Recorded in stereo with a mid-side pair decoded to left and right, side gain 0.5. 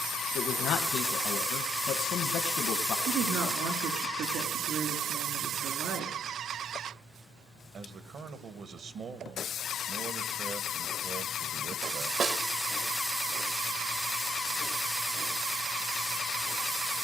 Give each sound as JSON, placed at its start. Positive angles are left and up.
{"t": 0.3, "sound": "a man speaking", "azimuth_deg": 65, "distance_m": 1.5}
{"t": 3.1, "sound": "a woman speaking", "azimuth_deg": -70, "distance_m": 2.5}
{"t": 7.7, "sound": "a man speaking", "azimuth_deg": -55, "distance_m": 1.2}
{"t": 12.2, "sound": "a snare drum", "azimuth_deg": -50, "distance_m": 1.1}